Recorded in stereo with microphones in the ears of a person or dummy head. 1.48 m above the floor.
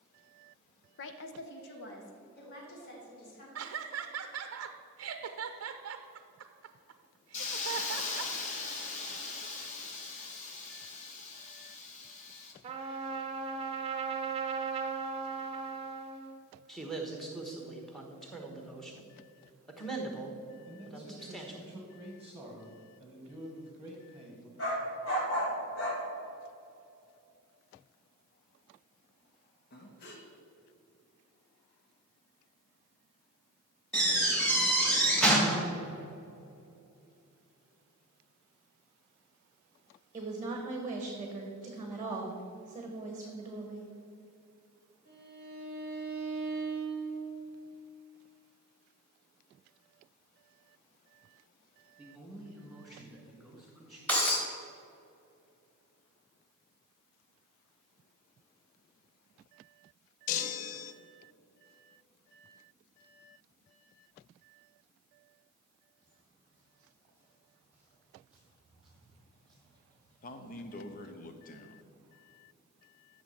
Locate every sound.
1.0 s a woman speaking: 65° left (ahead or behind), 0.8 m; by 3.5 s 55° left (ahead or behind), 4.5 m
3.5 s laughter: 80° right, 0.6 m
7.3 s a hiss: 40° left (ahead or behind), 1.6 m
12.6 s a trumpet: 30° right (ahead or behind), 0.8 m
16.7 s a man speaking: centre (ahead or behind), 1.4 m
20.7 s a man speaking: 5° right (ahead or behind), 1.8 m
24.6 s a dog barking: 75° left (ahead or behind), 4 m
29.7 s breathing: 55° left (ahead or behind), 1.4 m
33.9 s a door slam: 10° left (ahead or behind), 1.6 m
40.1 s a woman speaking: 15° right (ahead or behind), 1.2 m
45.0 s a violin: 50° left (ahead or behind), 4 m
52.0 s a man speaking: centre (ahead or behind), 2.5 m
54.1 s breaking glass: 5° left (ahead or behind), 2.5 m
60.3 s a chime: 45° left (ahead or behind), 0.5 m
66.0 s footsteps: 20° right (ahead or behind), 4 m; by 71.2 s 20° left (ahead or behind), 3 m
70.2 s a man speaking: 40° left (ahead or behind), 0.8 m